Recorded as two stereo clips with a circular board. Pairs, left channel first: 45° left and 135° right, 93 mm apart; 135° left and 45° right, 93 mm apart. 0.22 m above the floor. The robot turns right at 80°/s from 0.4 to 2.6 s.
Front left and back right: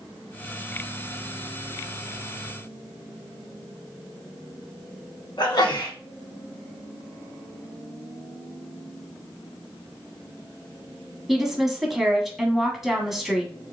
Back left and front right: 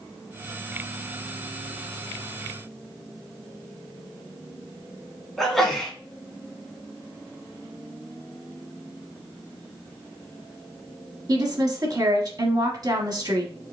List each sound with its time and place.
5.4 s a sneeze: 45° left, 2 m
11.3 s a woman speaking: 50° right, 1.3 m